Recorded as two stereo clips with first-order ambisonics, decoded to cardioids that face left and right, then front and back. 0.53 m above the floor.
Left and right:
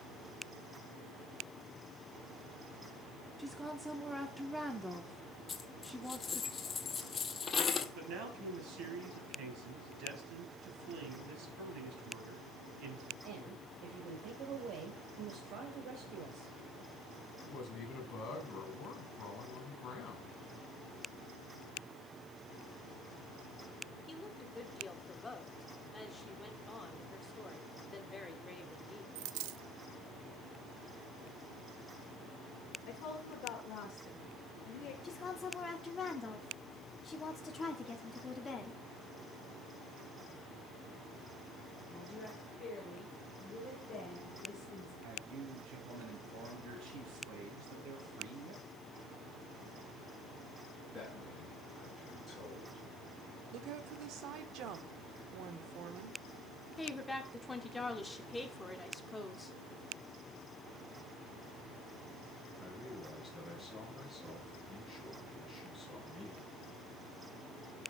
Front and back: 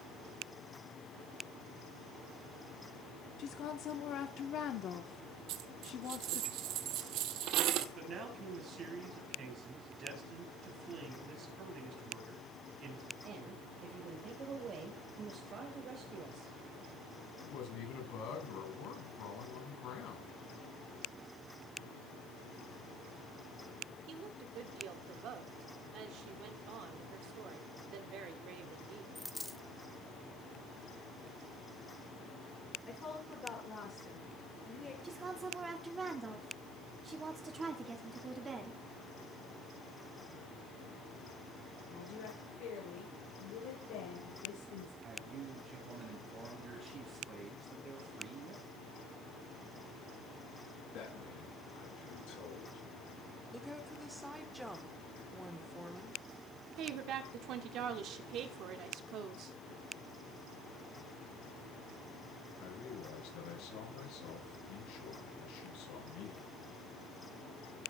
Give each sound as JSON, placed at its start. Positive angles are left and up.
{"t": 3.4, "sound": "a woman speaking", "azimuth_deg": -5, "distance_m": 0.7}
{"t": 5.5, "sound": "a dropped coin", "azimuth_deg": 155, "distance_m": 0.9}
{"t": 8.0, "sound": "a man speaking", "azimuth_deg": -125, "distance_m": 3.5}
{"t": 13.2, "sound": "a woman speaking", "azimuth_deg": -125, "distance_m": 2.0}
{"t": 17.4, "sound": "a man speaking", "azimuth_deg": 35, "distance_m": 5.5}
{"t": 24.1, "sound": "a woman speaking", "azimuth_deg": 165, "distance_m": 1.4}
{"t": 29.1, "sound": "a dropped coin", "azimuth_deg": -90, "distance_m": 0.6}
{"t": 32.9, "sound": "a woman speaking", "azimuth_deg": 60, "distance_m": 2.0}
{"t": 35.0, "sound": "a woman speaking", "azimuth_deg": 145, "distance_m": 1.1}
{"t": 41.9, "sound": "a woman speaking", "azimuth_deg": 25, "distance_m": 8.0}
{"t": 45.0, "sound": "a man speaking", "azimuth_deg": -120, "distance_m": 4.0}
{"t": 50.9, "sound": "a man speaking", "azimuth_deg": -10, "distance_m": 6.0}
{"t": 53.5, "sound": "a woman speaking", "azimuth_deg": -95, "distance_m": 1.1}
{"t": 56.8, "sound": "a woman speaking", "azimuth_deg": 170, "distance_m": 1.2}
{"t": 62.6, "sound": "a man speaking", "azimuth_deg": 0, "distance_m": 7.0}